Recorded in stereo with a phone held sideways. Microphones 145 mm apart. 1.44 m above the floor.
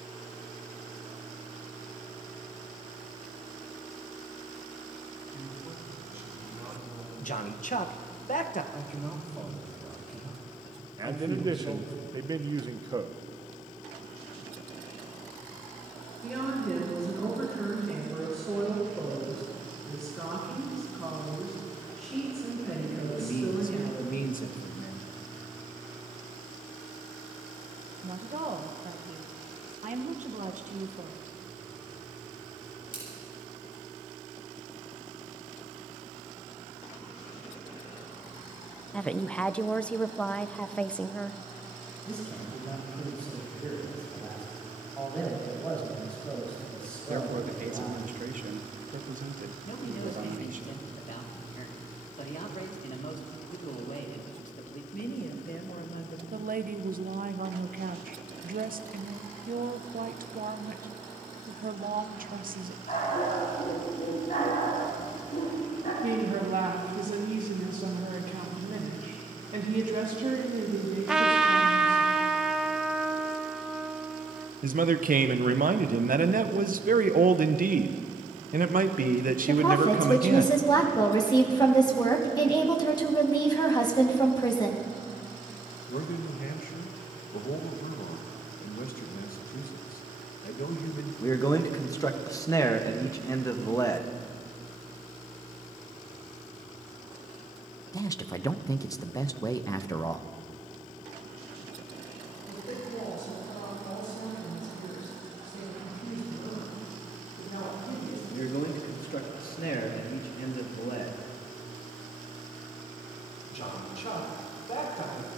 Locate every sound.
5.3 s a man speaking: 15° right (ahead or behind), 3.5 m
7.2 s a man speaking: 60° left (ahead or behind), 0.8 m
8.7 s a man speaking: centre (ahead or behind), 2.5 m
11.0 s a man speaking: 30° right (ahead or behind), 0.7 m
16.2 s a woman speaking: 5° left (ahead or behind), 4 m
23.0 s a man speaking: 70° left (ahead or behind), 1.3 m
28.0 s a woman speaking: 55° right (ahead or behind), 1.0 m
32.9 s scissors: 70° left (ahead or behind), 6.5 m
38.9 s a woman speaking: 5° left (ahead or behind), 0.5 m
42.0 s a man speaking: 10° left (ahead or behind), 7 m
47.1 s a man speaking: 65° right (ahead or behind), 1.2 m
49.6 s a man speaking: 60° left (ahead or behind), 1.9 m
54.9 s a woman speaking: 80° left, 1.3 m
56.3 s a woman speaking: 75° right (ahead or behind), 0.7 m
62.9 s a dog barking: 75° left (ahead or behind), 5 m
66.0 s a woman speaking: 70° right (ahead or behind), 1.7 m
71.1 s a trumpet: 5° right (ahead or behind), 0.5 m
74.6 s a man speaking: 70° right (ahead or behind), 0.7 m
79.5 s a woman speaking: 25° left (ahead or behind), 1.5 m
85.9 s a man speaking: 80° left, 1.1 m
91.2 s a man speaking: 25° left (ahead or behind), 1.0 m
97.9 s a man speaking: 25° left (ahead or behind), 0.6 m
102.5 s a woman speaking: 65° left (ahead or behind), 5.5 m
108.3 s a man speaking: 85° left, 1.9 m
113.5 s a man speaking: 55° left (ahead or behind), 5 m